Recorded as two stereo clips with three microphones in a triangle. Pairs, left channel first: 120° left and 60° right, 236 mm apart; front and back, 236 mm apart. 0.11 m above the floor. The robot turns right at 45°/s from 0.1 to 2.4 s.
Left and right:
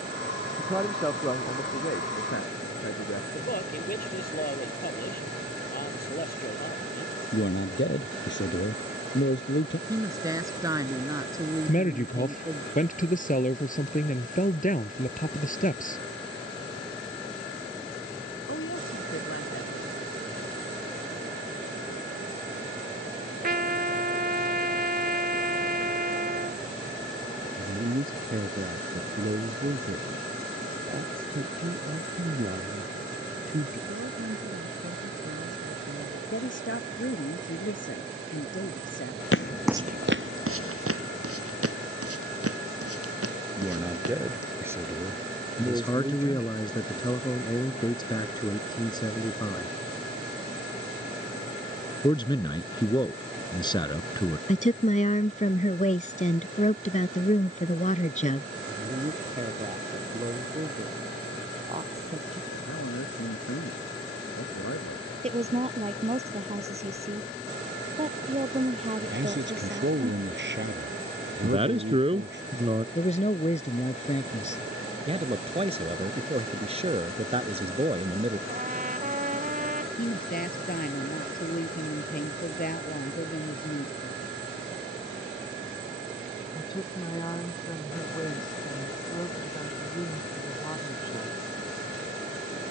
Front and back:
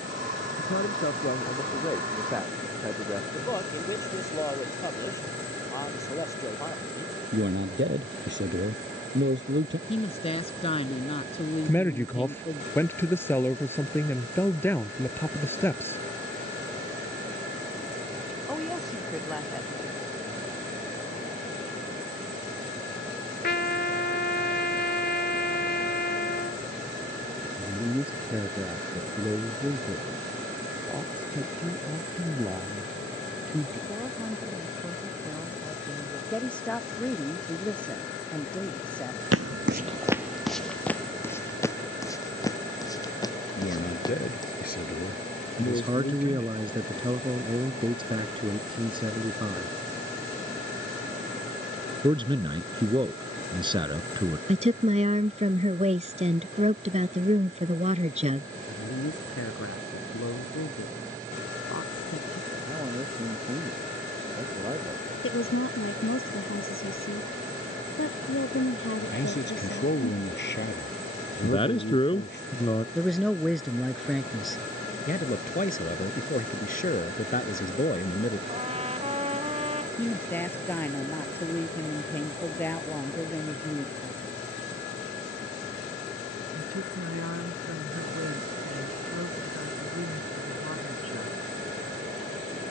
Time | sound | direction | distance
0.6 | a man speaking | 15° left | ?
3.3 | a man speaking | 75° left | ?
7.3 | a man speaking | 150° left | ?
9.9 | a woman speaking | 10° right | ?
11.7 | a man speaking | 80° left | ?
18.5 | a woman speaking | 90° left | ?
23.4 | a trumpet | 25° right | ?
27.6 | a woman speaking | 100° right | ?
33.9 | a woman speaking | 100° right | ?
36.3 | a woman speaking | 85° left | ?
39.3 | footsteps | 155° left | ?
43.6 | a man speaking | 15° left | ?
45.6 | a man speaking | 160° left | ?
52.0 | a man speaking | 155° left | ?
54.5 | a woman speaking | 145° left | ?
58.7 | a woman speaking | 5° left | ?
62.5 | a man speaking | 110° left | ?
65.2 | a woman speaking | straight ahead | ?
69.1 | a man speaking | 30° right | ?
71.4 | a man speaking | 35° right | ?
73.0 | a man speaking | 90° left | ?
75.1 | a man speaking | 15° right | ?
78.5 | a trumpet | 115° right | ?
80.0 | a woman speaking | 80° left | ?
86.5 | a woman speaking | 170° right | ?